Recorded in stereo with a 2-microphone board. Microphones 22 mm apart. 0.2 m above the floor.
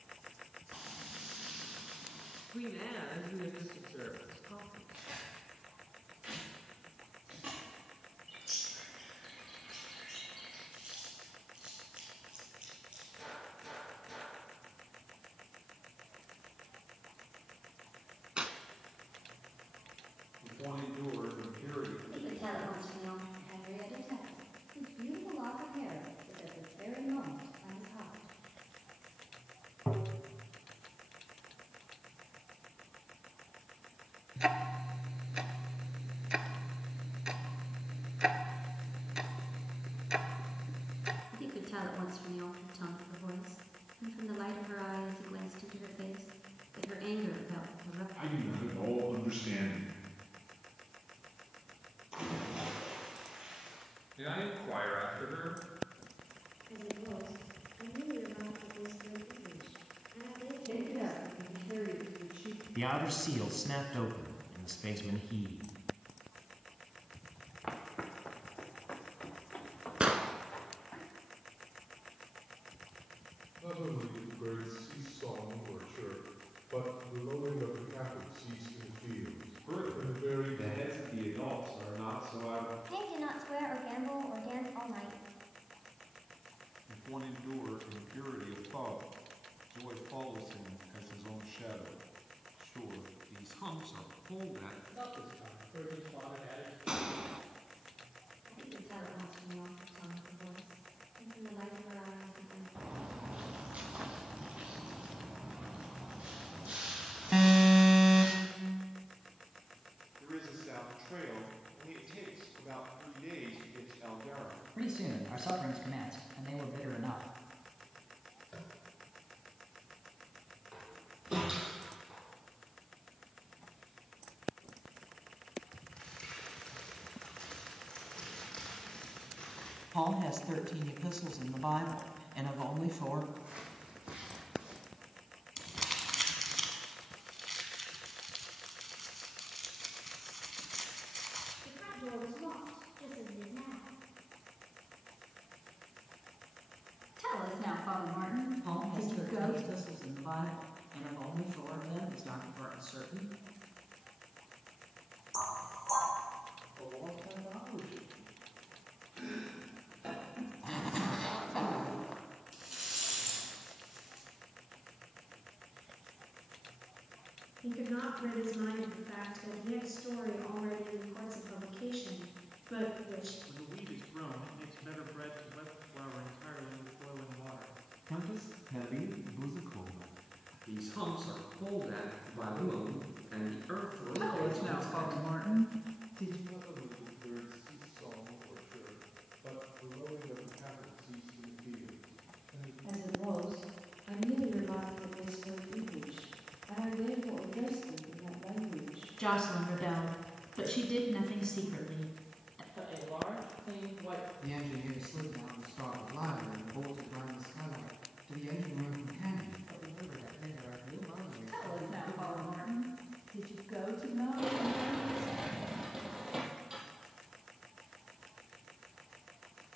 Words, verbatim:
Queen Anne, who is just observing this calmly. twenty-two in period. You could tell it was from young Henrietta Temple, whose beautiful lock of hair was at this very moment on his heart. He could tell at once from the altered tone of her voice, and from the light of her eye as he glanced into her face, that her anger about her rupture. I do not at all understand. May I inquire after her? As it was, I knew your master spoke English, and I begged Take it out and carry it to the chief. The outer seal snapped open, and the spaceman heaved. Not only the birds cease song or chirp, but the lowing of the cattle ceased in the fields. Further, and the very the heads of the adults are not so out of. Men do not swear or gamble or dance all night. If one endure in purity of thought, joy follows him as his own shadow. Sure, these humps are pulled at. About this time, Fergie trotted at his feet. He could tell at once from the altered tone of her voice, and from the light of her eye as he glanced. There is a south trail, only it takes about three days to get to Eldera. Pretty soon, our sufferings commenced, and they were bitter enough. Paul has thirteen epistles in the Bible, and of only four. The front door was locked, just as it is now. Tell us now, Father Martin. Paul has thirteen epistles in the Bible, and of only four of them is Doctor Barton certain. A lost anthology. He could not rid his mind of the fact that Nick's story already reports a publication, but which... When the wheat is grown, it makes better bread to wet the flour entirely with boiling water. Countess Perry Buzakova. These humps are pulled at by the moon, and the earth rotates. Tell us now, Father Martin. Did you not only the birds cease song or chirp, but the lowing of the cattle ceased in the fields? As it was, I knew your master that they spoke English, and I therefore addressed them in that language. Jocelyn rebelled, but she did nothing secretly. Cut a large, clean white. The engineer slid down the starboard ladder and bolted round the skylight to the engine room companion. But remember that men are of new mind. Tell us now, Father Martin. Did you go to Melbourne?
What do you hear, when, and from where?
0.7 s frying: 30° right (ahead or behind), 2 m
2.5 s a woman speaking: 30° left (ahead or behind), 2.0 m
4.9 s tearing paper: 55° right (ahead or behind), 5 m
8.3 s a bird: 10° right (ahead or behind), 3.5 m
10.7 s chewing: 55° right (ahead or behind), 3.5 m
13.2 s a gunshot: 5° right (ahead or behind), 3.5 m
18.4 s tearing paper: 55° right (ahead or behind), 0.5 m
20.4 s a man speaking: 70° right (ahead or behind), 5.5 m
22.0 s a woman speaking: 35° right (ahead or behind), 6 m
23.4 s a woman speaking: 65° right (ahead or behind), 3.5 m
29.9 s tapping: 10° left (ahead or behind), 0.8 m
34.4 s ticking: 30° right (ahead or behind), 0.5 m
41.3 s a woman speaking: 15° right (ahead or behind), 2 m
48.1 s a man speaking: 45° right (ahead or behind), 5 m
52.1 s a splash: 50° right (ahead or behind), 2 m
54.2 s a man speaking: centre (ahead or behind), 3.5 m
56.7 s a woman speaking: 20° left (ahead or behind), 3 m
60.6 s a woman speaking: 75° right (ahead or behind), 5 m
62.8 s a man speaking: 10° left (ahead or behind), 1.2 m
67.6 s footsteps: centre (ahead or behind), 1.4 m; by 71.0 s 75° left (ahead or behind), 3 m
70.0 s an explosion: 65° right (ahead or behind), 0.7 m
73.6 s a man speaking: 10° right (ahead or behind), 5 m
79.7 s a man speaking: 25° right (ahead or behind), 5 m
82.9 s a woman speaking: 5° right (ahead or behind), 1.5 m
86.9 s a man speaking: 15° right (ahead or behind), 1.2 m
93.3 s a man speaking: 5° left (ahead or behind), 1.4 m
94.9 s a man speaking: 50° right (ahead or behind), 4 m
96.9 s a gunshot: 40° right (ahead or behind), 0.6 m
98.5 s a woman speaking: 70° right (ahead or behind), 5.5 m
102.8 s footsteps: 50° right (ahead or behind), 1.2 m; by 108.3 s 70° right (ahead or behind), 5.5 m
107.3 s an alarm: 25° right (ahead or behind), 1.1 m
110.2 s a man speaking: 35° right (ahead or behind), 3.5 m
114.8 s a man speaking: 35° right (ahead or behind), 1.2 m
118.5 s tapping: 30° left (ahead or behind), 2.5 m
120.7 s a door slam: 25° right (ahead or behind), 5 m
126.0 s crumpling: 45° left (ahead or behind), 3 m
129.9 s a woman speaking: 25° right (ahead or behind), 1.1 m
133.3 s scissors: 85° right, 2.5 m
135.6 s crumpling: 5° left (ahead or behind), 1.2 m
141.7 s a woman speaking: 50° left (ahead or behind), 2.5 m
147.2 s a woman speaking: 15° right (ahead or behind), 2.0 m
148.6 s a woman speaking: 40° right (ahead or behind), 2.5 m
155.3 s knocking: 10° left (ahead or behind), 3.5 m
156.8 s a man speaking: 60° right (ahead or behind), 5.5 m
159.2 s chopping: 50° right (ahead or behind), 4 m
160.6 s a zipper: 20° left (ahead or behind), 1.2 m
162.5 s a rattle: 20° right (ahead or behind), 2.5 m
167.6 s a woman speaking: centre (ahead or behind), 3 m
173.5 s a man speaking: 35° left (ahead or behind), 2.5 m
178.1 s a man speaking: centre (ahead or behind), 1.1 m
180.7 s a man speaking: 10° right (ahead or behind), 3 m
184.2 s a woman speaking: 50° left (ahead or behind), 2 m
186.5 s a man speaking: 75° right (ahead or behind), 4.5 m
192.8 s a woman speaking: 45° right (ahead or behind), 5.5 m
199.2 s a woman speaking: 40° left (ahead or behind), 1.3 m
202.7 s a woman speaking: 75° right (ahead or behind), 5.5 m
204.4 s a man speaking: 30° right (ahead or behind), 1.7 m
209.7 s a man speaking: 35° right (ahead or behind), 1.2 m
211.5 s a woman speaking: 5° right (ahead or behind), 1.7 m
214.4 s a rattle: 25° right (ahead or behind), 2.0 m